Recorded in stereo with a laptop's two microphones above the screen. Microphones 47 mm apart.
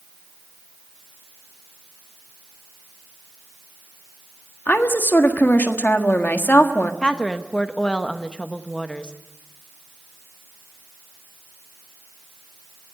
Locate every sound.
4.7 s a woman speaking: 45° left (ahead or behind), 1.5 m
7.0 s a woman speaking: 20° left (ahead or behind), 1.1 m